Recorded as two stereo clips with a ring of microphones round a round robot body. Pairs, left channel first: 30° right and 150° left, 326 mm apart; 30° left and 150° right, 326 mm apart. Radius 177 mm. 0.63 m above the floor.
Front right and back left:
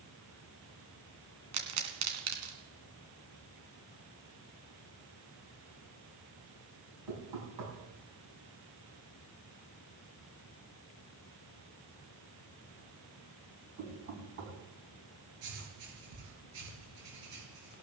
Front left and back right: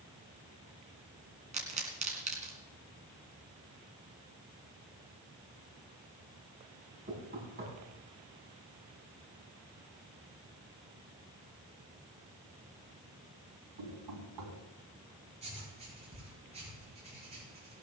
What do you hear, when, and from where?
1.5 s a pop: 140° left, 2.5 m
7.1 s knocking: 150° left, 5 m
13.8 s knocking: 155° right, 6 m
15.4 s writing: 140° left, 7.5 m